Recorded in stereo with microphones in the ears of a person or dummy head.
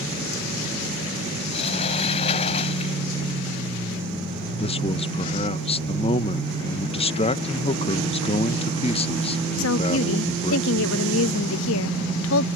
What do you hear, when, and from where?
1.5 s a sliding door: 30° left (ahead or behind)
4.6 s a man speaking: 35° left (ahead or behind)
9.6 s a woman speaking: 80° left